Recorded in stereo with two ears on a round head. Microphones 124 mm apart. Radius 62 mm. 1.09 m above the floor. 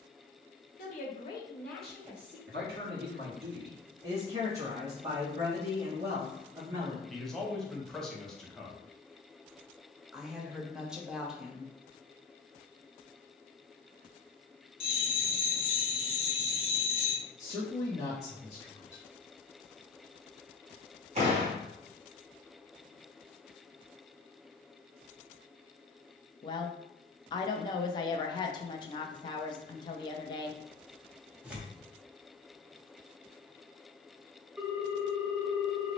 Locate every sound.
0.8 s a woman speaking: 65° left (ahead or behind), 1.1 m; by 2.4 s 15° right (ahead or behind), 1.6 m
2.5 s a man speaking: 75° right (ahead or behind), 1.3 m
4.0 s a man speaking: 25° right (ahead or behind), 0.7 m
7.1 s a man speaking: 5° left (ahead or behind), 0.7 m
10.1 s a woman speaking: 5° right (ahead or behind), 0.7 m
14.8 s a bell: 40° left (ahead or behind), 1.0 m
17.4 s a man speaking: 20° left (ahead or behind), 0.8 m
21.1 s a door slam: 45° right (ahead or behind), 1.5 m
26.4 s a woman speaking: 30° left (ahead or behind), 0.5 m
31.4 s tearing paper: 10° right (ahead or behind), 0.7 m
34.6 s a ringtone: centre (ahead or behind), 0.8 m